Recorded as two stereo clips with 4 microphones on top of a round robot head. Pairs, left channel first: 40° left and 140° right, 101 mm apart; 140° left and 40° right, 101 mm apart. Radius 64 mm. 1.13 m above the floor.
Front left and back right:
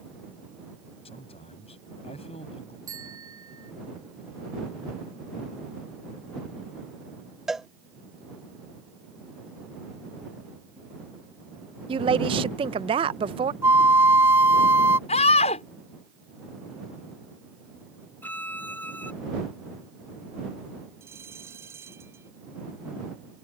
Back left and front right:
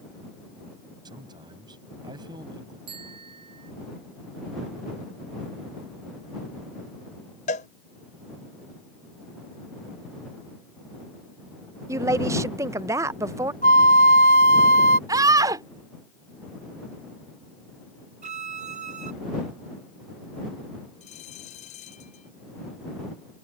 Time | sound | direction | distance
1.1 | a man speaking | 10° left | ?
2.9 | a bicycle bell | 85° right | ?
7.5 | a cowbell | 135° left | ?
11.9 | a woman speaking | 105° right | ?
13.6 | a flute | 155° left | ?
15.1 | a scream | 15° left | ?
18.2 | a violin | 35° right | ?
21.0 | a bell | 155° left | ?